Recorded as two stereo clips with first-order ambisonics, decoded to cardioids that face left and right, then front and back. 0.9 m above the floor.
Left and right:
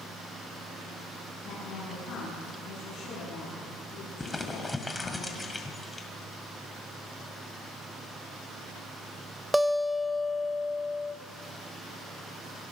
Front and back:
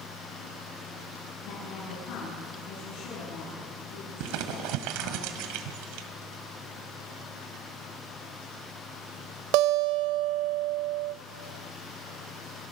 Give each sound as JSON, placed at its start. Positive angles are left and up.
{"t": 1.4, "sound": "a woman speaking", "azimuth_deg": 35, "distance_m": 7.5}
{"t": 4.2, "sound": "crumpling", "azimuth_deg": 170, "distance_m": 2.0}
{"t": 9.5, "sound": "a guitar", "azimuth_deg": -175, "distance_m": 1.2}